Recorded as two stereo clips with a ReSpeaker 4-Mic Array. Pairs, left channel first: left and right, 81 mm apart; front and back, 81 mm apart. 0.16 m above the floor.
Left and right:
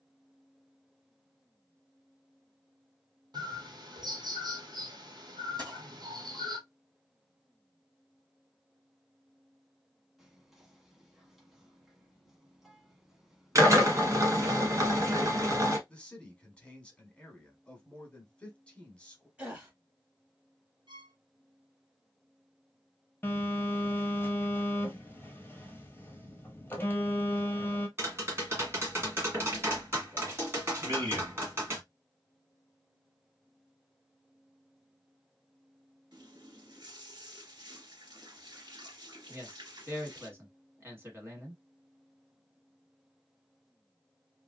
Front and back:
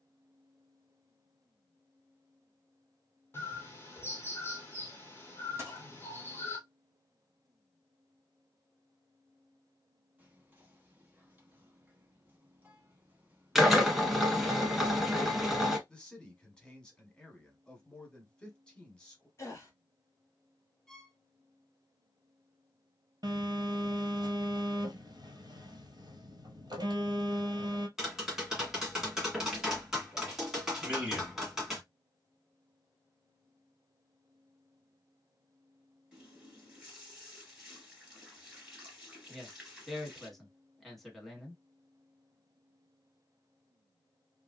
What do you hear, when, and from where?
3.3 s a bird: 60° right, 1.0 m
5.6 s a dropped coin: 120° right, 1.6 m
10.2 s whispering: 170° right, 1.0 m
13.6 s a drill: 95° right, 1.0 m
15.9 s a man speaking: 55° left, 1.0 m
19.4 s a gasp: 25° right, 1.4 m
20.9 s a violin: 85° right, 0.7 m
23.2 s a phone buzzing: 155° left, 0.9 m
28.0 s tapping: 105° right, 1.7 m
30.8 s a man speaking: 110° right, 2 m
36.1 s a running tap: 105° right, 1.9 m
39.3 s a man speaking: 90° right, 1.2 m